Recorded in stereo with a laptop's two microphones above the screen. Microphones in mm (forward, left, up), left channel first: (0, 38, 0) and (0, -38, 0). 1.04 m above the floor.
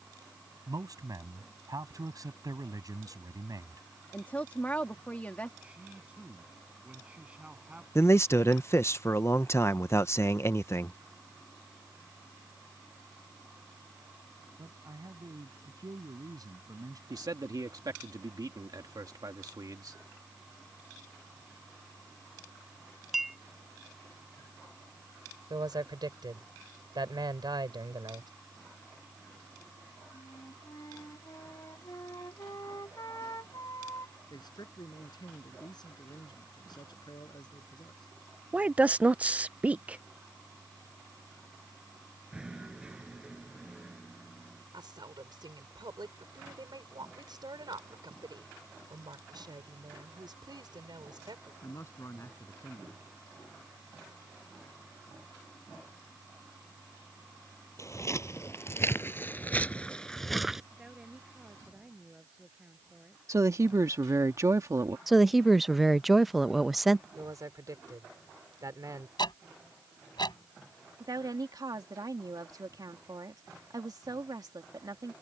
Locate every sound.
0.7 s a man speaking: 55° right (ahead or behind)
4.1 s a woman speaking: 20° left (ahead or behind)
5.6 s a man speaking: 15° right (ahead or behind)
8.0 s a man speaking: 35° left (ahead or behind)
14.6 s a man speaking: 60° right (ahead or behind)
17.1 s a man speaking: 60° right (ahead or behind)
23.1 s a clink: 5° right (ahead or behind)
25.5 s a man speaking: 80° right
30.1 s a flute: 55° left (ahead or behind)
34.3 s a man speaking: 75° left (ahead or behind)
38.5 s a woman speaking: 20° right (ahead or behind)
42.3 s knocking: 15° right (ahead or behind)
44.7 s a woman speaking: 80° right
51.6 s a man speaking: 40° left (ahead or behind)
57.8 s footsteps: 45° left (ahead or behind); by 60.6 s 5° right (ahead or behind)
60.7 s a woman speaking: 15° right (ahead or behind)
63.3 s a woman speaking: 45° right (ahead or behind)
65.1 s a woman speaking: centre (ahead or behind)
67.2 s a man speaking: 50° right (ahead or behind)
69.2 s ticking: 80° left
71.0 s a woman speaking: 60° right (ahead or behind)